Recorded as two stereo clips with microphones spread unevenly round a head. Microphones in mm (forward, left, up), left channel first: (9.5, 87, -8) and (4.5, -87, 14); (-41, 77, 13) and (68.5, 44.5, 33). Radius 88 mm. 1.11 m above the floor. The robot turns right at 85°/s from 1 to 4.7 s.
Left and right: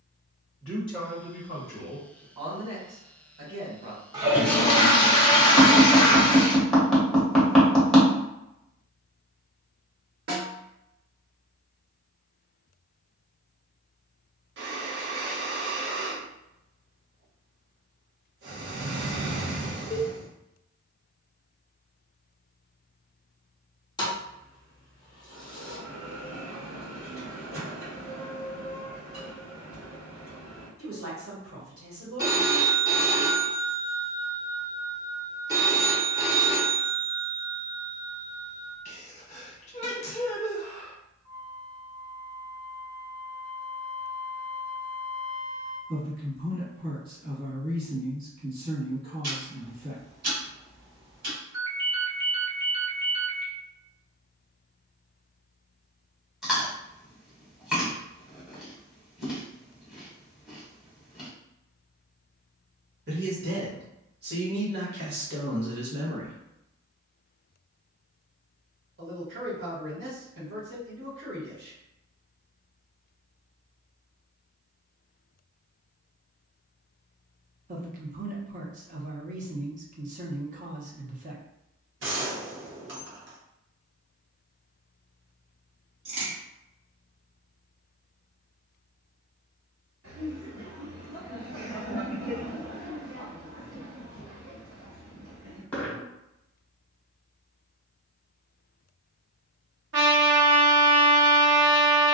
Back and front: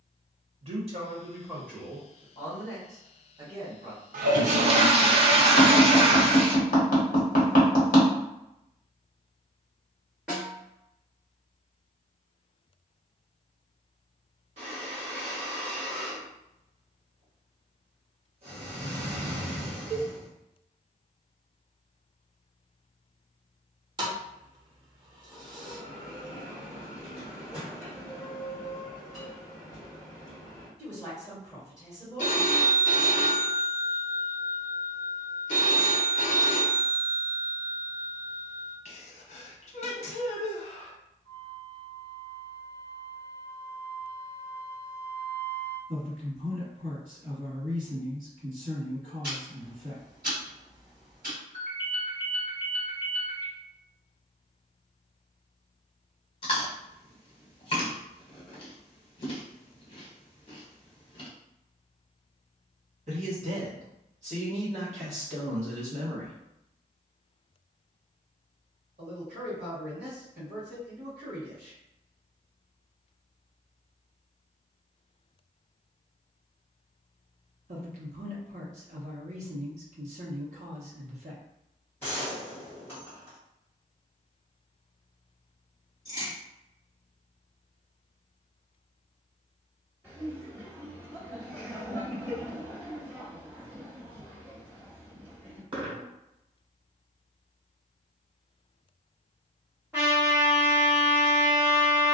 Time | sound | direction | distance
0.6 | a man speaking | 5° left | 1.0 m
2.4 | a woman speaking | 165° right | 0.9 m
4.1 | a toilet flushing | 25° right | 0.5 m
5.6 | tapping | straight behind | 0.8 m
10.3 | a snare drum | 100° right | 1.2 m
14.6 | breathing | 65° right | 0.8 m
19.9 | a cowbell | 20° left | 0.8 m
24.0 | a thud | 20° left | 0.7 m
25.3 | a bell | 105° right | 1.2 m
30.8 | a woman speaking | 105° right | 1.4 m
32.2 | a phone ringing | 165° right | 0.7 m
38.9 | a sneeze | 145° left | 0.8 m
41.2 | a flute | 125° right | 0.6 m
45.9 | a man speaking | 55° right | 1.6 m
49.2 | ticking | 55° right | 1.6 m
51.5 | a ringtone | 110° right | 1.3 m
56.4 | chewing | 175° left | 0.9 m
63.1 | a man speaking | 60° right | 1.2 m
69.0 | a man speaking | 65° right | 1.4 m
77.7 | a man speaking | 45° right | 0.7 m
82.0 | a gunshot | 115° right | 1.0 m
86.0 | a crack | 130° right | 1.4 m
90.0 | laughter | 90° right | 1.4 m
95.7 | a dropped coin | 5° left | 1.0 m
99.9 | a trumpet | 95° right | 1.1 m